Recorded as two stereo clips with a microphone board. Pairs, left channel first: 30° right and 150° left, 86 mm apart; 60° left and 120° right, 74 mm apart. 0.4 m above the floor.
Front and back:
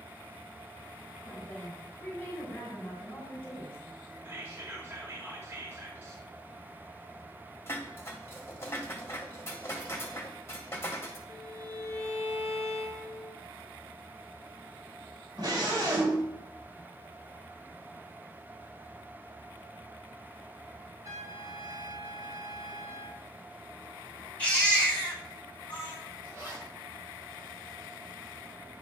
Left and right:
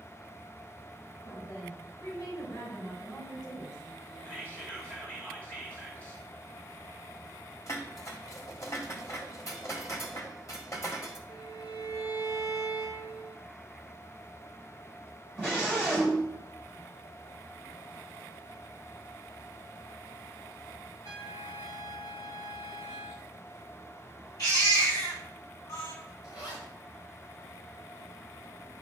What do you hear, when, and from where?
1.2 s a woman speaking: 30° left, 3 m
4.2 s whispering: 110° left, 1.6 m
7.7 s dishes clattering: 25° left, 1.2 m
11.3 s a violin: 95° left, 2.0 m
15.4 s a scream: 120° left, 3 m
21.0 s a trumpet: 95° left, 1.9 m
24.4 s a baby crying: 40° left, 3 m
26.2 s a zipper: 90° left, 3 m